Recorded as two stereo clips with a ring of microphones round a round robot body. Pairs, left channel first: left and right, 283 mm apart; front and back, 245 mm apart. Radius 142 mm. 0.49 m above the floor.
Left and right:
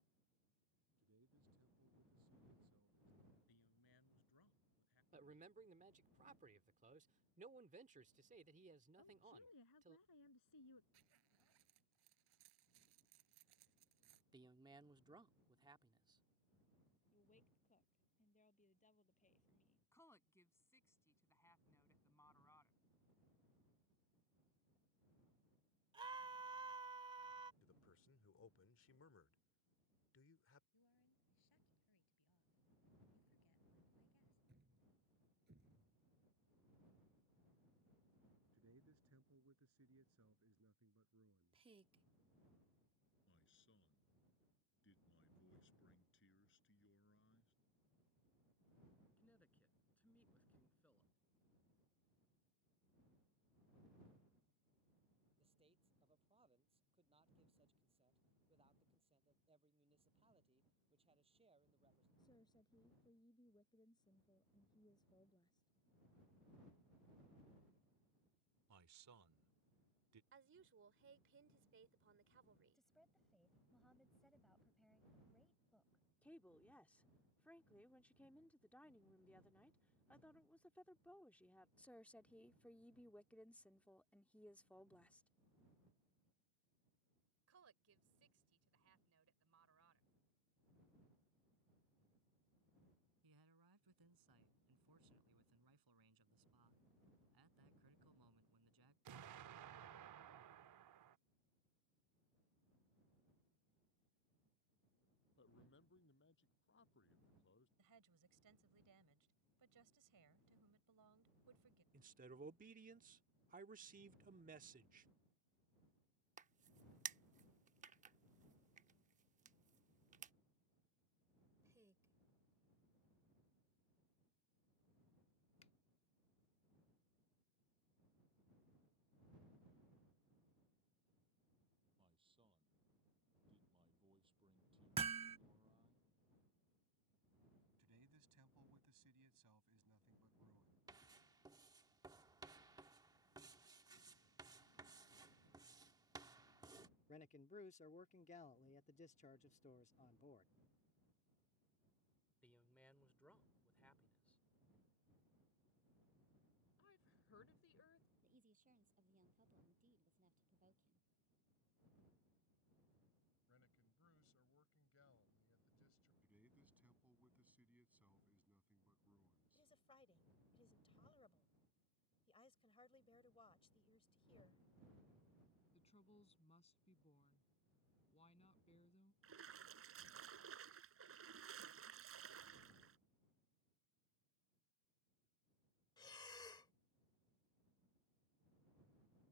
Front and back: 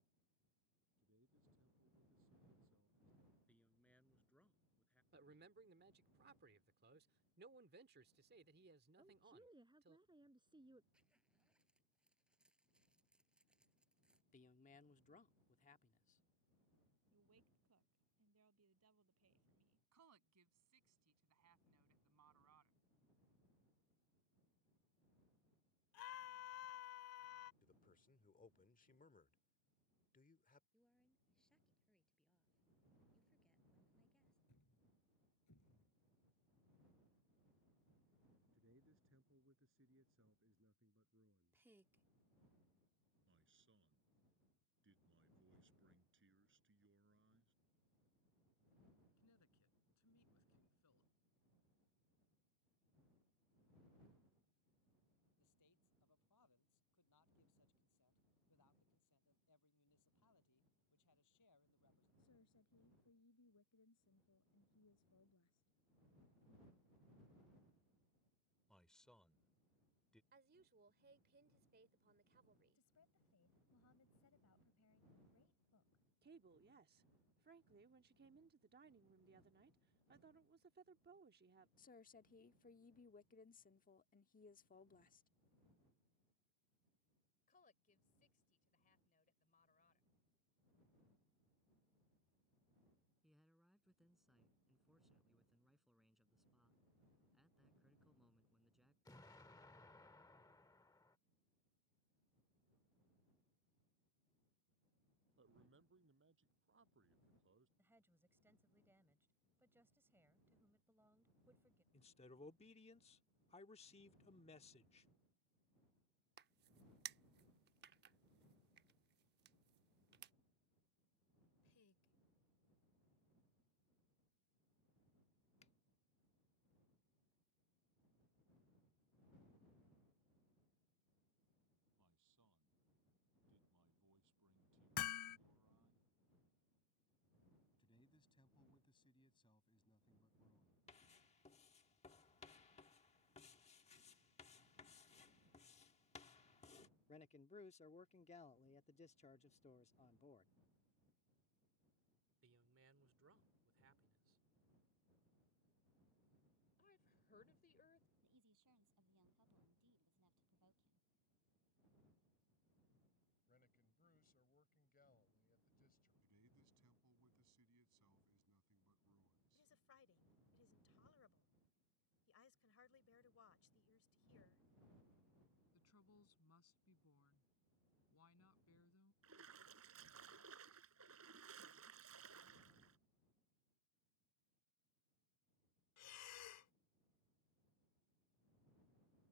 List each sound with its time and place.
1.0 s a man speaking: 130° right
3.5 s a man speaking: 85° left
5.1 s a man speaking: 145° right
9.0 s a woman speaking: 110° left
10.9 s a zipper: 95° right
14.3 s a man speaking: 25° right
17.1 s a woman speaking: 155° left
19.9 s a woman speaking: 170° left
25.9 s a scream: 20° right
27.6 s a man speaking: 50° left
30.7 s a woman speaking: 85° left
34.5 s a thud: 35° right
38.5 s a man speaking: 130° right
41.5 s a woman speaking: 115° right
43.3 s a man speaking: 140° left
49.2 s a man speaking: 5° left
55.4 s a man speaking: 20° right
62.2 s a woman speaking: 15° left
68.7 s a man speaking: 85° right
70.3 s a woman speaking: 130° right
72.7 s a woman speaking: straight ahead
76.2 s a woman speaking: 170° left
81.8 s a woman speaking: 10° left
87.5 s a woman speaking: 60° right
93.2 s a man speaking: 90° right
99.0 s an explosion: 75° right
105.4 s a man speaking: 140° left
107.8 s a woman speaking: 100° right
111.9 s a man speaking: 50° right
116.4 s a crack: 145° right
121.6 s a woman speaking: 10° right
125.6 s a finger snap: 40° left
132.0 s a man speaking: 165° right
135.0 s hammering: 20° right
137.8 s a man speaking: 75° right
140.9 s writing: 30° right
147.1 s a man speaking: 45° left
152.4 s a man speaking: 175° left
156.8 s a woman speaking: 50° left
158.2 s a woman speaking: 155° right
163.5 s a man speaking: 50° left
166.2 s a man speaking: 175° right
169.6 s a woman speaking: 20° left
175.7 s a woman speaking: 20° left
179.2 s a splash: 135° right
186.0 s breathing: 15° left